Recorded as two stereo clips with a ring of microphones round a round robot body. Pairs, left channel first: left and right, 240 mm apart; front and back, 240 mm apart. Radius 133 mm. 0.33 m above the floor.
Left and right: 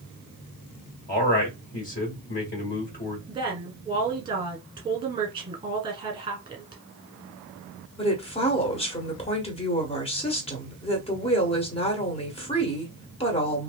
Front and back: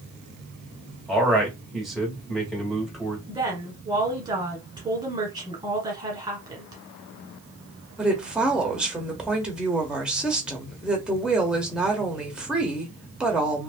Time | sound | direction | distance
1.1 | a man speaking | 90° left | 1.7 m
3.3 | a woman speaking | 130° right | 1.4 m
8.0 | a woman speaking | 100° left | 1.0 m